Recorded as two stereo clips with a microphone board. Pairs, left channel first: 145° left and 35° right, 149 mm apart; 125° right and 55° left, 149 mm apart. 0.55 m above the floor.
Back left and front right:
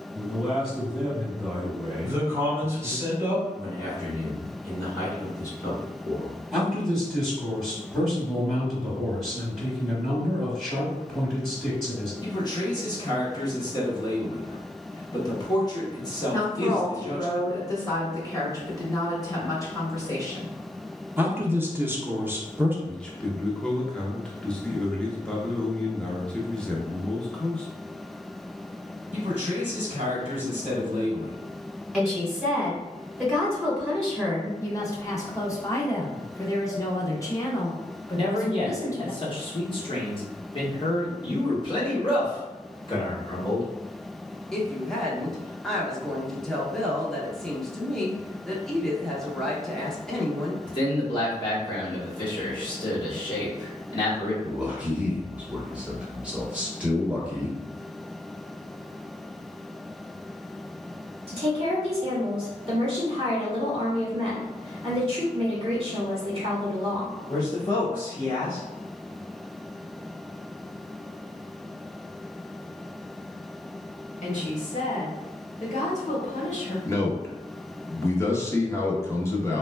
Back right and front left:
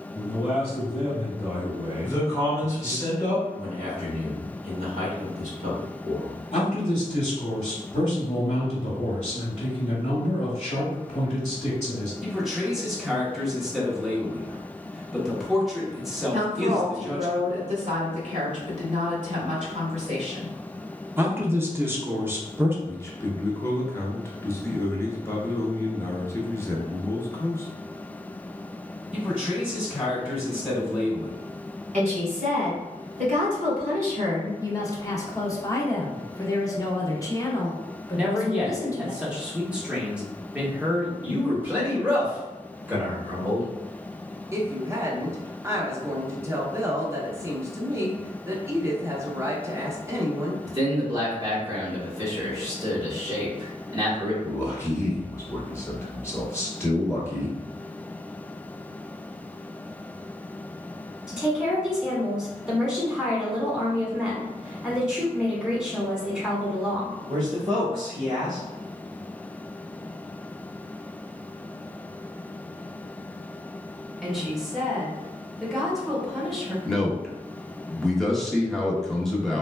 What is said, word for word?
When the last event had died away, the comments were sent up one afternoon in the height of this public quarrel. After this discourse, Percival mounted the horse, and taking a number of sharp-pointed sticks in his hand, he portrays his characters instead of labeling, but the portrait itself is the judgment. He rode at the side of the carriage, but did not attempt much conversation. After this discourse, Percival, which biblical account does the earliest Babylonian narrative resemble most closely? He portrays his characters instead of labeling. And she said, "The gods will punish her. You must pass close by them, for there is no other channel." But never yet had such sweet strains been heard. You were plenty rough, Gunnar grumbled. If you hadn't, I was going to tell Bill that it seems to me that Edith has a right to ask anyone. Within the black background of the fissure stood a shape, an apparition. Lucky, was what he said to himself. Still lucky. To take care of these animals, the merchant hired a little army of men, and the troop made a great show as they traveled along. "Where's the folks?" he asked. And she said, "The gods will punish her." Note, we thus see how it comes about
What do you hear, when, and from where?
0.1 s a man speaking: 130° right, 1.2 m
2.0 s a man speaking: 80° right, 1.4 m
3.6 s a man speaking: 85° left, 1.7 m
6.5 s a man speaking: 140° right, 1.2 m
12.2 s a man speaking: 140° left, 1.1 m
16.3 s a woman speaking: 85° left, 1.6 m
21.2 s a man speaking: 15° left, 0.6 m
22.9 s a man speaking: 145° right, 0.7 m
29.1 s a man speaking: 60° right, 1.1 m
31.9 s a woman speaking: 60° left, 1.9 m
34.6 s a woman speaking: 170° right, 0.8 m
38.1 s a man speaking: 135° left, 1.1 m
41.2 s a man speaking: 125° left, 1.7 m
44.5 s a woman speaking: 65° left, 0.7 m
50.6 s a man speaking: 110° left, 1.6 m
54.4 s a man speaking: 100° right, 1.0 m
61.3 s a woman speaking: 35° right, 1.4 m
67.3 s a man speaking: 100° left, 1.1 m
74.2 s a woman speaking: 145° left, 1.3 m
76.8 s a man speaking: 155° left, 0.7 m